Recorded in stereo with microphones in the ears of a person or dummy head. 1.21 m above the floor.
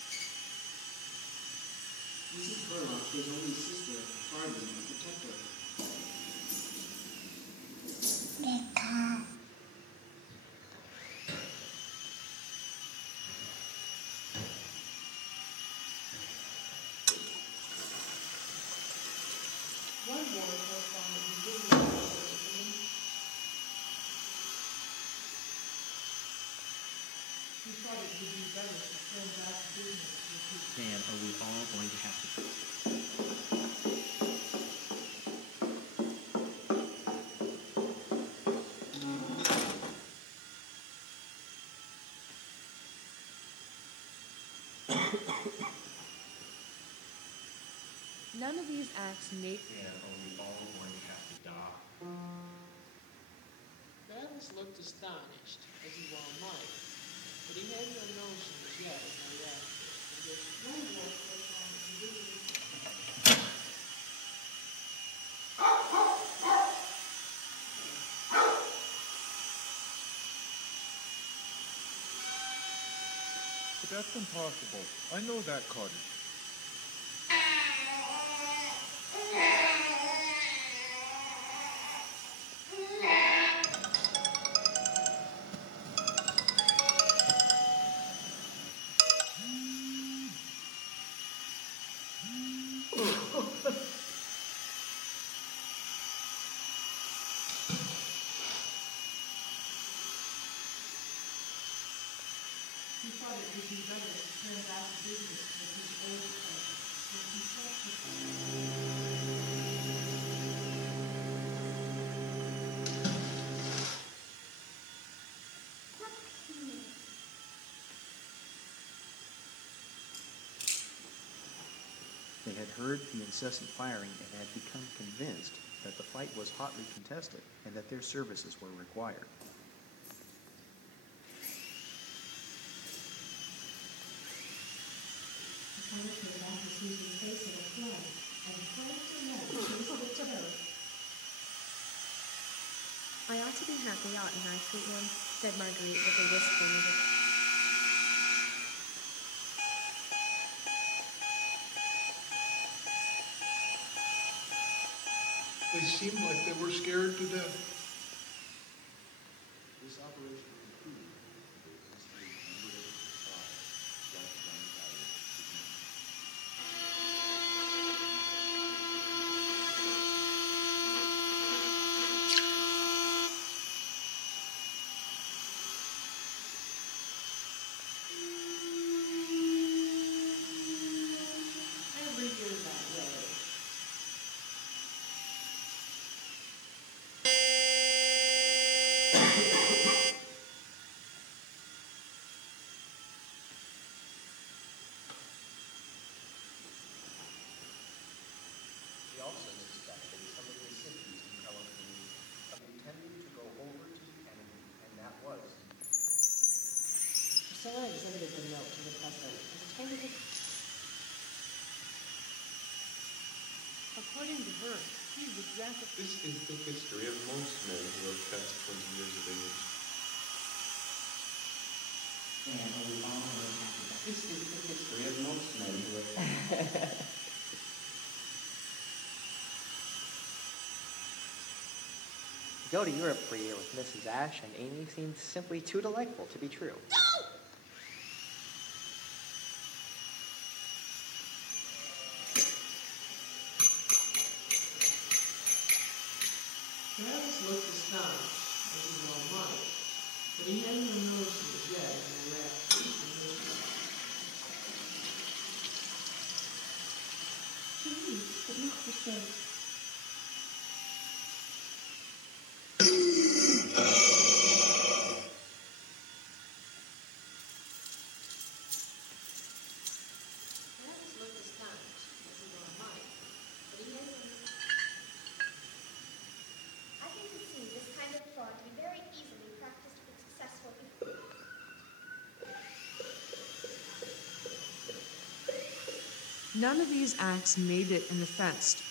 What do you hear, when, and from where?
0.1 s a clink: 70° left (ahead or behind), 5.5 m
2.3 s a man speaking: 35° left (ahead or behind), 9.5 m
5.8 s keys jangling: 25° left (ahead or behind), 7 m
8.1 s a child speaking: 55° right (ahead or behind), 0.8 m
10.3 s a cupboard door: 15° right (ahead or behind), 3 m
17.1 s a toilet flushing: 65° right (ahead or behind), 0.6 m
20.0 s a woman speaking: 20° left (ahead or behind), 8.5 m
21.7 s a door slam: 75° left (ahead or behind), 1.7 m
27.6 s a woman speaking: 65° left (ahead or behind), 5.5 m
30.8 s a man speaking: 50° left (ahead or behind), 1.1 m
32.4 s running footsteps: 55° left (ahead or behind), 4 m; by 38.8 s 70° left (ahead or behind), 4.5 m
38.9 s a door slam: 30° left (ahead or behind), 1.1 m
44.9 s a cough: 30° right (ahead or behind), 1.1 m
48.3 s a woman speaking: 25° right (ahead or behind), 0.6 m
49.7 s a man speaking: 65° left (ahead or behind), 4 m
52.0 s a piano: 15° right (ahead or behind), 4 m
54.1 s a woman speaking: 35° left (ahead or behind), 2 m
60.6 s a woman speaking: 20° left (ahead or behind), 10 m
62.5 s a microwave: 40° left (ahead or behind), 0.7 m
65.6 s a dog barking: 65° left (ahead or behind), 5 m
72.2 s a trumpet: 55° left (ahead or behind), 6 m
73.8 s a man speaking: 20° left (ahead or behind), 0.6 m
77.3 s a baby crying: 60° left (ahead or behind), 6.5 m
83.6 s a ringtone: 65° right (ahead or behind), 0.8 m
89.3 s a phone buzzing: 5° right (ahead or behind), 2.5 m
92.9 s a giggle: 20° left (ahead or behind), 2.0 m
97.5 s a splash: 10° left (ahead or behind), 8 m
103.0 s a woman speaking: 85° left, 8 m
108.0 s a microwave: 20° right (ahead or behind), 0.6 m
112.9 s a splash: 75° left (ahead or behind), 6 m
115.8 s a child speaking: centre (ahead or behind), 3 m
120.1 s a crack: 35° left (ahead or behind), 8.5 m
122.5 s a man speaking: 15° left (ahead or behind), 0.5 m
129.4 s keys jangling: 10° left (ahead or behind), 6.5 m
135.8 s a woman speaking: 70° left (ahead or behind), 8 m
139.5 s a giggle: 15° left (ahead or behind), 1.3 m
143.3 s a woman speaking: 50° left (ahead or behind), 0.8 m
145.9 s an alarm: 90° left, 8 m
149.6 s an alarm clock: 40° left (ahead or behind), 1.7 m
155.7 s a man speaking: centre (ahead or behind), 3.5 m
159.8 s a man speaking: 20° left (ahead or behind), 2 m
166.6 s a violin: 20° left (ahead or behind), 0.7 m
172.3 s dripping: 30° left (ahead or behind), 1.4 m
178.1 s a clunk: 60° left (ahead or behind), 1.3 m
181.9 s a woman speaking: 40° left (ahead or behind), 9 m
187.2 s a buzzer: 45° right (ahead or behind), 0.9 m
189.1 s a cough: 75° left (ahead or behind), 5.5 m
195.1 s a drawer: 70° left (ahead or behind), 4 m
199.1 s a man speaking: 15° left (ahead or behind), 4.5 m
205.8 s a chime: 65° left (ahead or behind), 1.1 m
207.5 s a woman speaking: 20° left (ahead or behind), 2.0 m
210.3 s a dropped coin: 70° left (ahead or behind), 5 m
214.0 s a woman speaking: 15° right (ahead or behind), 1.2 m
216.0 s a man speaking: centre (ahead or behind), 3.5 m
222.4 s a man speaking: 25° left (ahead or behind), 7 m
224.0 s a man speaking: 20° left (ahead or behind), 7.5 m
226.2 s laughter: 30° left (ahead or behind), 0.8 m
232.7 s a man speaking: 5° right (ahead or behind), 0.8 m
236.9 s a shout: 20° right (ahead or behind), 0.8 m
241.5 s a bicycle bell: 5° right (ahead or behind), 9.5 m
247.0 s a woman speaking: 85° left, 8 m
252.7 s a toilet flushing: 65° left (ahead or behind), 3.5 m
257.8 s a woman speaking: 25° right (ahead or behind), 1.9 m
262.8 s breathing: 40° left (ahead or behind), 0.9 m
267.4 s keys jangling: 15° right (ahead or behind), 3.5 m
270.8 s a woman speaking: 85° left, 2.5 m
274.5 s a clink: 60° right (ahead or behind), 0.6 m
277.0 s a woman speaking: 45° left (ahead or behind), 6 m
281.0 s a scream: 15° left (ahead or behind), 5.5 m
286.5 s a woman speaking: 80° left, 0.5 m